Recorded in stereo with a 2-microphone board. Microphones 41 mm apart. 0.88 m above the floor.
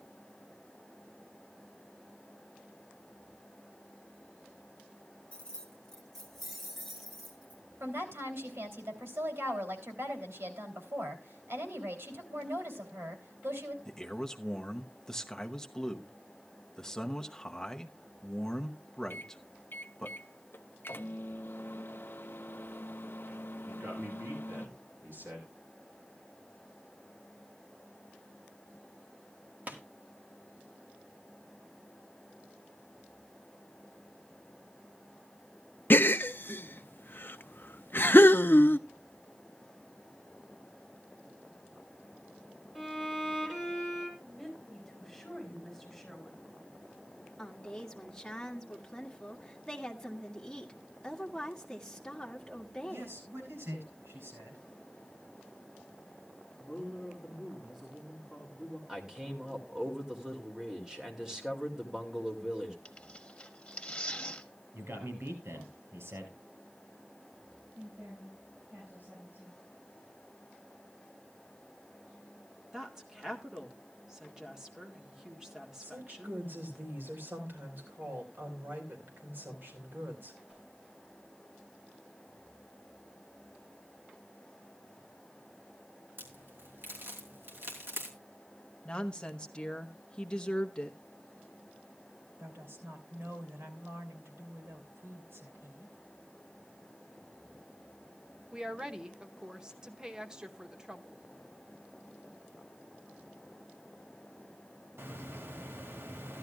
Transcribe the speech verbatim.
From that time, she fancied that Priscilla Gower liked her better than she had done before. At any rate, she took more notice of her, though she would... The air was warm, the sky was blue. The sun was high, warm, bright. But... You got me beat then, he said. When shines were plentiful, they had something to eat. Otherwise, they starved or begged. Yes, what is it? She said. Ruler of the moon was a woman called Ruwa. I came up over the little ridge and discovered the bungalow village. You got me beat then, he said. That's capital, said Jasper in huge satisfaction. Such goods as these are sometimes called unripened consumption goods. Nonsense, dear. He deserved it. Thou dost not know that I'm learning to do without food, said he. We are ready, of course, to pay extra for the trouble.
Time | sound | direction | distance
5.3 | keys jangling | 30° left (ahead or behind) | 1.0 m
7.8 | a woman speaking | 80° right | 3 m
13.8 | a man speaking | 10° left (ahead or behind) | 1.0 m
19.1 | a microwave | 60° left (ahead or behind) | 0.5 m
23.7 | a man speaking | 60° right (ahead or behind) | 6.5 m
29.7 | a pop | 45° right (ahead or behind) | 1.7 m
35.9 | a gasp | 55° left (ahead or behind) | 0.5 m
42.8 | a violin | 5° right (ahead or behind) | 3 m
44.2 | a woman speaking | 5° right (ahead or behind) | 7 m
47.4 | a woman speaking | 15° left (ahead or behind) | 1.8 m
52.9 | a man speaking | 85° right | 8.5 m
56.6 | a man speaking | 10° right (ahead or behind) | 2.5 m
58.9 | a man speaking | 15° right (ahead or behind) | 2.5 m
62.9 | tearing paper | 25° left (ahead or behind) | 1.0 m
64.7 | a man speaking | 80° right | 5.5 m
67.8 | a woman speaking | 50° right (ahead or behind) | 7 m
72.7 | a woman speaking | 15° right (ahead or behind) | 1.8 m
75.8 | a woman speaking | 60° right (ahead or behind) | 4.5 m
80.5 | a whoosh | 25° right (ahead or behind) | 7 m
86.2 | a crack | 65° right (ahead or behind) | 3 m
88.8 | a woman speaking | 20° left (ahead or behind) | 0.8 m
92.4 | a woman speaking | 85° right | 3 m
98.5 | a woman speaking | 20° right (ahead or behind) | 0.9 m
105.0 | a hiss | 75° right (ahead or behind) | 1.5 m